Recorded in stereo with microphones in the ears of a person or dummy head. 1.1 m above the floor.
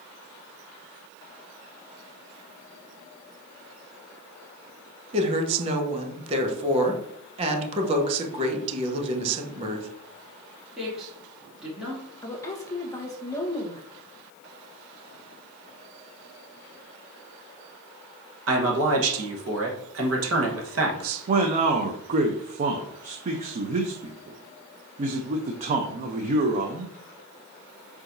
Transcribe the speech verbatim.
It hurts no one, therefore, and provokes a great deal of innocent mirth. It did not. I will ask your advice no more. I am obliged to you for it, and return it with thanks. When our great father speaks to his people, is it with the tongue of a Huron?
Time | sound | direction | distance
5.1 | a woman speaking | 30° right (ahead or behind) | 1.1 m
10.8 | a man speaking | centre (ahead or behind) | 1.9 m
12.2 | a woman speaking | 15° left (ahead or behind) | 1.0 m
18.5 | a man speaking | 65° right (ahead or behind) | 1.0 m
21.3 | a man speaking | 45° right (ahead or behind) | 0.5 m